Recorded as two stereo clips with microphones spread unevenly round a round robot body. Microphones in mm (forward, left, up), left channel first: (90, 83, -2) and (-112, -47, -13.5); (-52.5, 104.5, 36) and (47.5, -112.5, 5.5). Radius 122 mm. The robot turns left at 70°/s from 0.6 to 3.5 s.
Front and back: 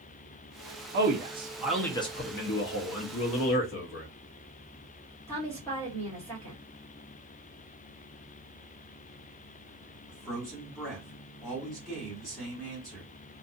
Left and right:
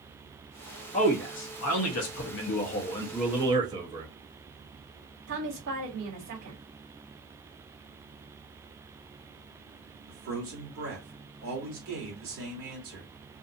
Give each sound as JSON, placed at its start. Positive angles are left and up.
{"t": 0.9, "sound": "a man speaking", "azimuth_deg": 180, "distance_m": 0.8}
{"t": 5.3, "sound": "a woman speaking", "azimuth_deg": -45, "distance_m": 1.8}
{"t": 10.1, "sound": "a man speaking", "azimuth_deg": -55, "distance_m": 1.9}